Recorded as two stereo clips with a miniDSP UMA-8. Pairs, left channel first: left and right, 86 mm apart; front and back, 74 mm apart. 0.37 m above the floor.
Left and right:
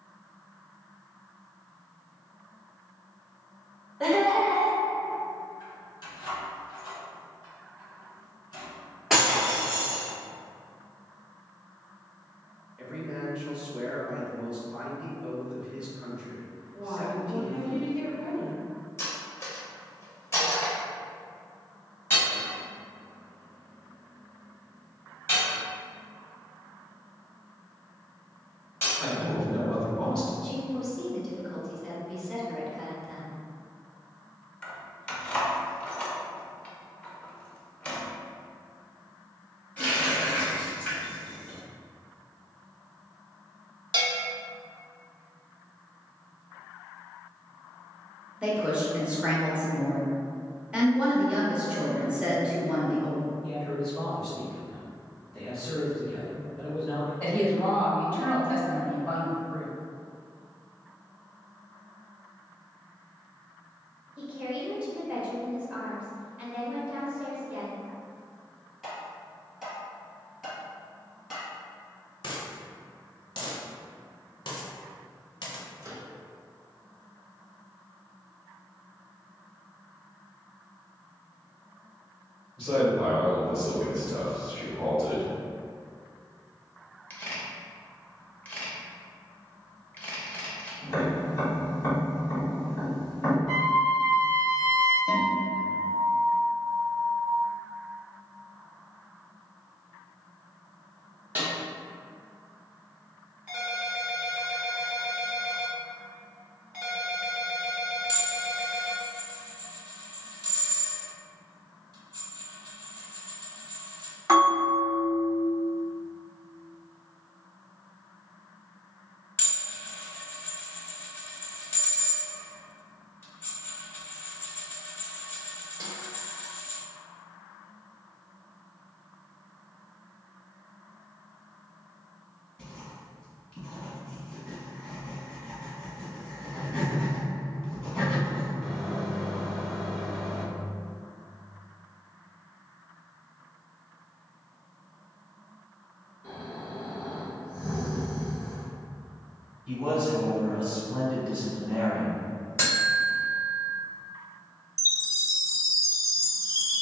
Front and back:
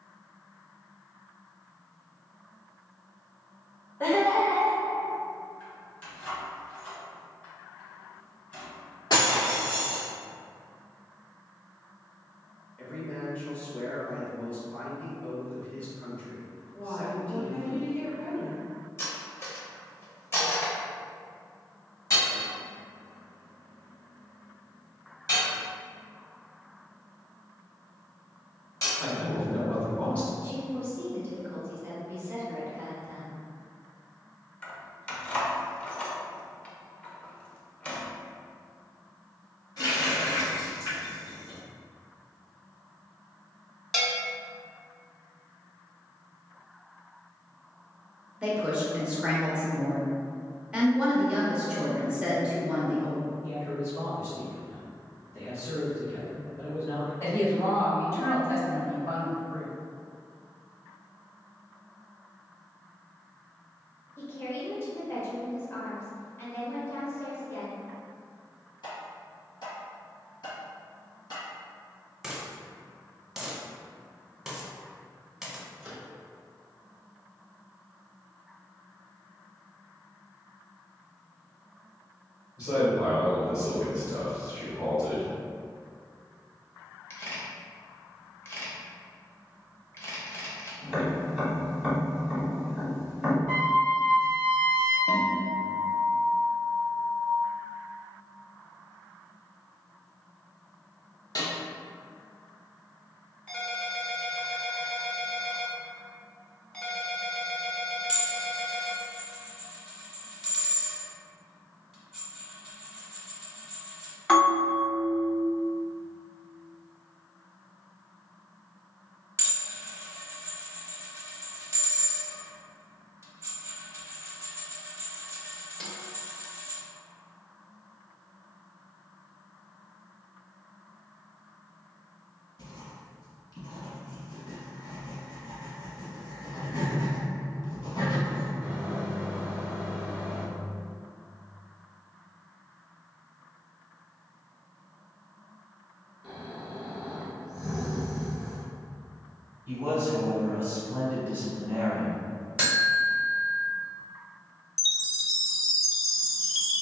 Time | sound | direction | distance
4.0 | laughter | 15° right | 1.0 m
5.6 | keys jangling | 65° left | 1.8 m
9.1 | breaking glass | 5° right | 1.1 m
12.8 | a man speaking | 35° right | 0.8 m
16.7 | a woman speaking | 15° left | 1.4 m
19.0 | cutlery clinking | 40° left | 0.7 m
22.1 | hammering | 30° left | 1.6 m
29.0 | a man speaking | 25° left | 1.0 m
30.4 | a woman speaking | straight behind | 0.9 m
34.6 | keys jangling | 40° left | 0.6 m
39.8 | a running tap | 20° left | 1.3 m
43.9 | a bell | 90° right | 0.7 m
48.4 | a woman speaking | 130° right | 0.8 m
53.4 | a man speaking | 10° left | 1.0 m
57.2 | a woman speaking | 30° left | 1.4 m
64.2 | a woman speaking | 30° right | 1.0 m
68.8 | tapping | straight ahead | 1.7 m
72.2 | a dropped coin | 95° left | 0.7 m
75.8 | a microwave | 115° right | 0.9 m
82.6 | a man speaking | 5° left | 1.6 m
87.1 | a camera shutter | 35° left | 0.7 m
90.8 | tapping | 100° left | 1.2 m
93.5 | a trumpet | straight ahead | 1.9 m
95.1 | a guitar | 45° left | 0.8 m
101.3 | a snare drum | 25° right | 1.0 m
103.5 | a ringtone | 50° right | 0.8 m
108.1 | dishes clattering | 95° right | 1.2 m
114.3 | a bell | 70° right | 1.7 m
119.4 | dishes clattering | 150° left | 0.9 m
125.8 | a snare drum | 75° right | 0.6 m
132.6 | writing | 10° left | 1.1 m
138.6 | a microwave | 170° left | 0.6 m
146.2 | snoring | 95° left | 1.5 m
149.7 | a man speaking | 150° right | 1.3 m
152.6 | a buzzer | 125° left | 0.9 m
154.8 | a chime | 95° right | 0.6 m